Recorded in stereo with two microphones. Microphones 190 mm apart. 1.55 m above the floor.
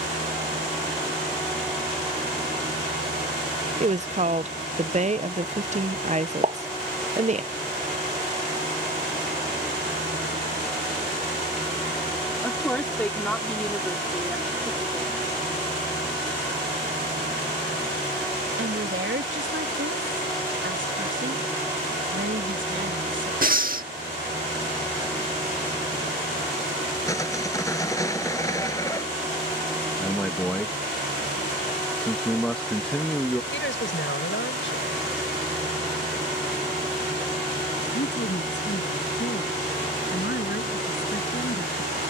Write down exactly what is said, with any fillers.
It was called the Bay of the Fifteen Isles, and the Of course, they cannot be universally accessible. And you're there just like this? Asked Percy, laying his hand on the side. And my boy, since we must continue your... Peters was now in an armchair. You didn't speak before. Am I right with the step under?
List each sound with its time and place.
3.8 s a woman speaking: 40° right (ahead or behind)
6.4 s a pop: 35° right (ahead or behind)
12.4 s a woman speaking: 5° left (ahead or behind)
18.6 s a woman speaking: 85° right
23.4 s breathing: 50° right (ahead or behind)
27.1 s sawing: 15° left (ahead or behind)
30.0 s a man speaking: 5° left (ahead or behind)
33.5 s a woman speaking: 85° left
37.9 s a woman speaking: 65° left (ahead or behind)